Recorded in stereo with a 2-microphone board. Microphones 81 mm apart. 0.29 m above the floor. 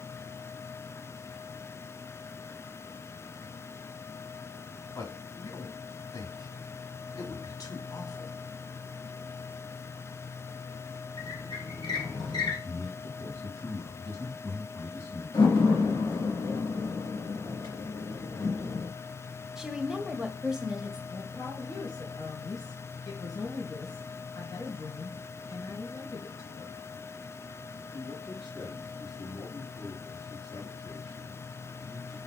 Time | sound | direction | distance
5.0 | a man speaking | 55° left (ahead or behind) | 2 m
11.2 | a squeak | 85° left | 3.5 m
12.6 | a man speaking | 40° left (ahead or behind) | 3.5 m
15.3 | a door slam | 60° left (ahead or behind) | 3 m
19.6 | a woman speaking | 5° right (ahead or behind) | 1.3 m
21.1 | a woman speaking | 50° left (ahead or behind) | 3.5 m
27.9 | a man speaking | 60° left (ahead or behind) | 3 m